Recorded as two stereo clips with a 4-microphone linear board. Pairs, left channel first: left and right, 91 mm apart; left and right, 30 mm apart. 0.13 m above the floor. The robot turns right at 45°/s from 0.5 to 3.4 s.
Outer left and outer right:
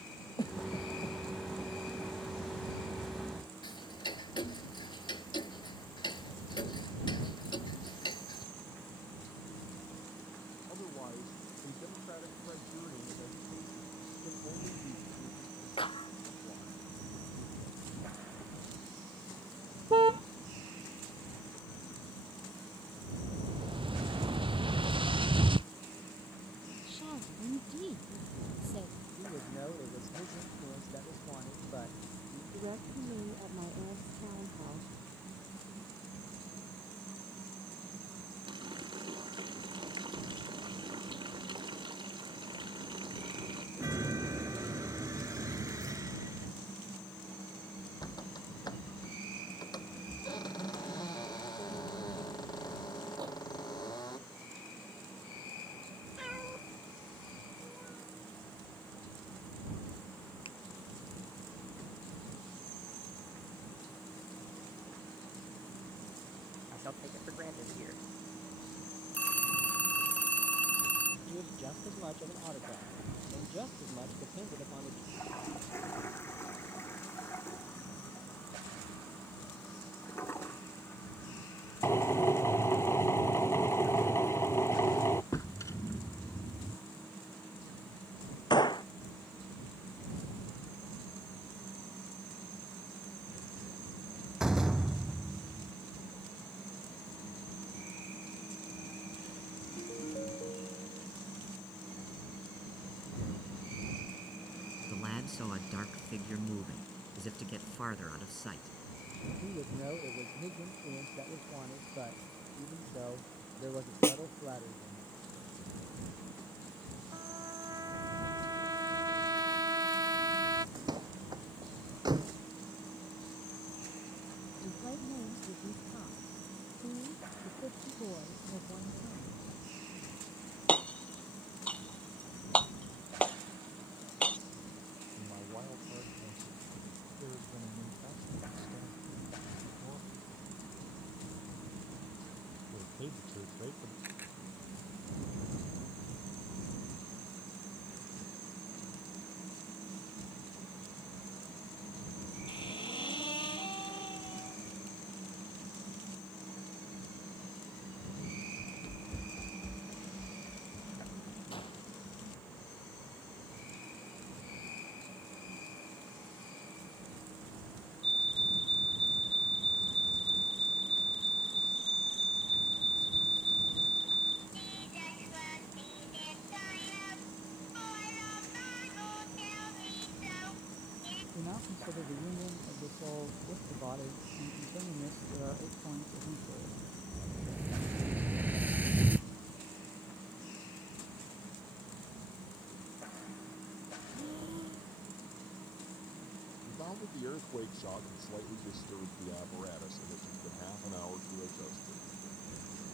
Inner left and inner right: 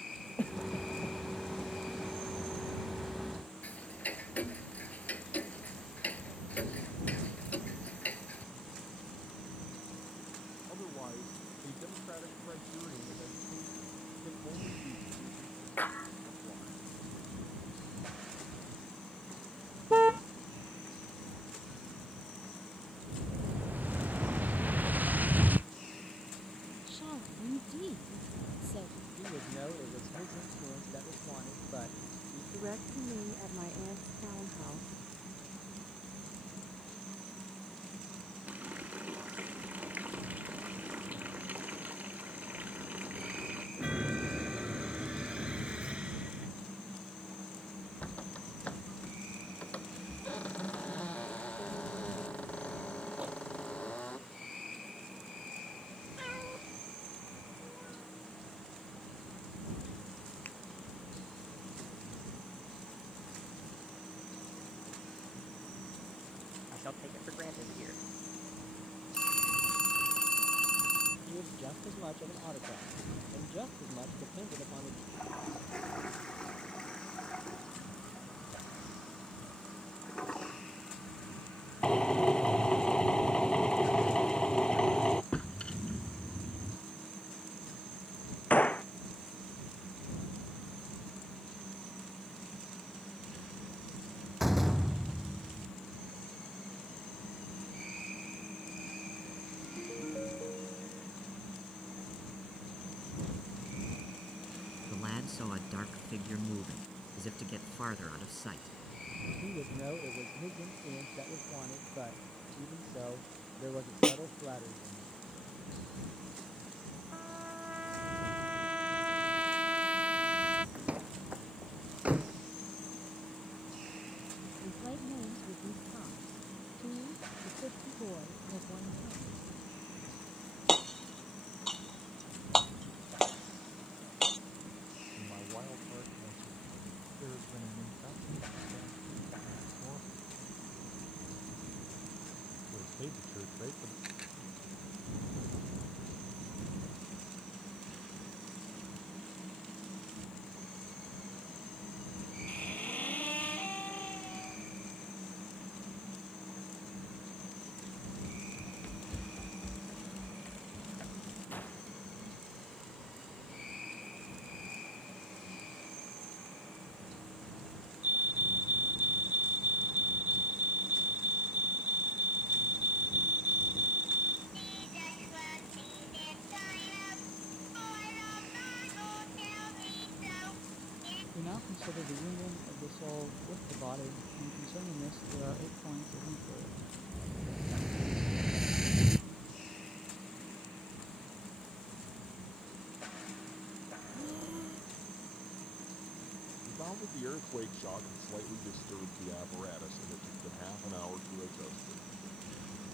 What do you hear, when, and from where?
0.4 s a cough: 50° left (ahead or behind); by 1.2 s 55° left (ahead or behind)
3.6 s ticking: 60° left (ahead or behind)
10.7 s a man speaking: 40° left (ahead or behind)
15.8 s a clap: 70° left (ahead or behind)
19.9 s a car horn: 70° right (ahead or behind)
23.2 s an explosion: 65° right (ahead or behind)
26.9 s a woman speaking: centre (ahead or behind)
29.2 s a man speaking: 35° left (ahead or behind)
32.5 s a woman speaking: 65° right (ahead or behind)
38.5 s a running tap: 60° right (ahead or behind)
43.8 s a chime: 40° right (ahead or behind)
48.0 s a squeak: 50° left (ahead or behind)
53.2 s a microwave: 50° right (ahead or behind)
56.2 s a cat meowing: 5° right (ahead or behind)
60.5 s a finger snap: 75° left (ahead or behind)
66.7 s a man speaking: 25° right (ahead or behind)
69.1 s a phone ringing: 20° left (ahead or behind)
71.3 s a man speaking: 5° right (ahead or behind)
75.1 s a toilet flushing: 25° left (ahead or behind)
81.8 s a drill: 30° left (ahead or behind)
85.3 s a drawer: 35° left (ahead or behind)
88.5 s a gunshot: 55° left (ahead or behind)
94.4 s a door slam: 5° right (ahead or behind)
99.6 s a ringtone: 85° left
104.9 s a man speaking: 5° left (ahead or behind)
109.4 s a man speaking: 25° right (ahead or behind)
114.0 s a snare drum: 30° left (ahead or behind)
117.1 s a trumpet: 40° right (ahead or behind)
120.8 s a door slam: 50° right (ahead or behind)
124.6 s a woman speaking: 30° left (ahead or behind)
130.7 s hammering: 15° left (ahead or behind)
135.2 s a man speaking: 55° right (ahead or behind)
142.7 s a man speaking: 75° right (ahead or behind)
144.0 s a camera shutter: 20° right (ahead or behind)
152.5 s a squeak: 60° left (ahead or behind)
158.6 s running footsteps: 50° left (ahead or behind); by 161.4 s 40° left (ahead or behind)
161.5 s a gunshot: 70° left (ahead or behind)
168.0 s a fire alarm: 65° right (ahead or behind)
174.5 s singing: 5° left (ahead or behind)
181.3 s a man speaking: 30° right (ahead or behind)
187.1 s an explosion: 20° right (ahead or behind)
194.1 s breathing: 60° right (ahead or behind)
196.7 s a man speaking: 50° left (ahead or behind)